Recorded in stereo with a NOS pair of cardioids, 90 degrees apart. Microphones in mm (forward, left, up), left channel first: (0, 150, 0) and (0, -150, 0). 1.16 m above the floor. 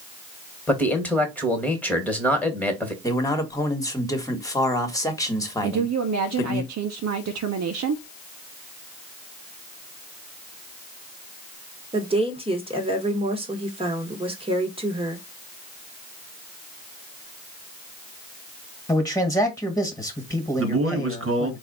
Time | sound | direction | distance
0.7 | a man speaking | 5° left | 1.9 m
3.0 | a man speaking | 10° left | 1.7 m
5.6 | a woman speaking | 65° right | 0.6 m
11.9 | a woman speaking | 20° right | 1.6 m
18.9 | a man speaking | 10° left | 2.0 m
20.6 | a man speaking | 45° right | 2 m